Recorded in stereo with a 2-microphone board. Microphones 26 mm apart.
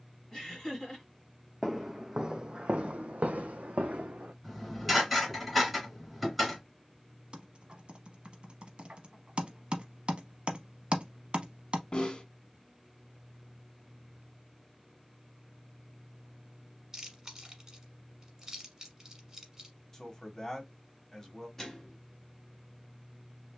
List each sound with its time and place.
0.3 s laughter: 20° left (ahead or behind), 1.7 m
1.6 s footsteps: 10° right (ahead or behind), 0.8 m; by 4.3 s 65° right (ahead or behind), 0.9 m
4.4 s dishes clattering: 5° right (ahead or behind), 1.9 m
7.3 s typing on a keyboard: 40° right (ahead or behind), 0.7 m
11.9 s a snare drum: 35° left (ahead or behind), 0.8 m
16.9 s chewing: 20° right (ahead or behind), 1.2 m
19.9 s a man speaking: 15° left (ahead or behind), 1.1 m
21.6 s a microwave: 10° left (ahead or behind), 1.0 m